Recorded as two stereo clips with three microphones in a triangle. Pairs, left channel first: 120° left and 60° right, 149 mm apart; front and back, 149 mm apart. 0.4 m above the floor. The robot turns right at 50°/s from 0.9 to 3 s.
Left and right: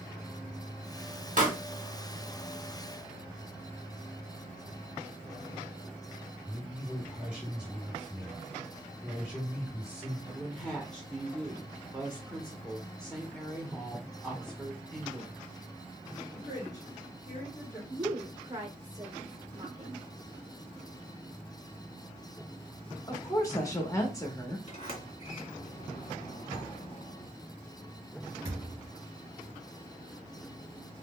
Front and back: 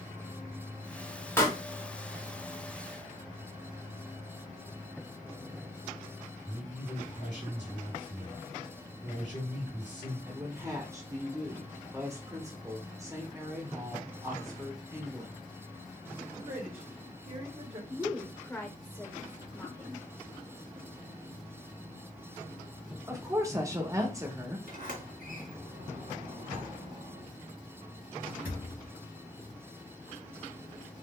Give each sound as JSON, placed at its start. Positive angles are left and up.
{"t": 1.4, "sound": "a pop", "azimuth_deg": -75, "distance_m": 1.2}
{"t": 6.5, "sound": "a man speaking", "azimuth_deg": 20, "distance_m": 3.0}
{"t": 10.2, "sound": "a woman speaking", "azimuth_deg": -165, "distance_m": 1.1}
{"t": 16.3, "sound": "a woman speaking", "azimuth_deg": 180, "distance_m": 1.9}
{"t": 17.9, "sound": "a woman speaking", "azimuth_deg": -65, "distance_m": 0.8}
{"t": 23.1, "sound": "a woman speaking", "azimuth_deg": 150, "distance_m": 1.0}
{"t": 24.7, "sound": "a sliding door", "azimuth_deg": 160, "distance_m": 2.0}
{"t": 28.4, "sound": "a thud", "azimuth_deg": 10, "distance_m": 2.5}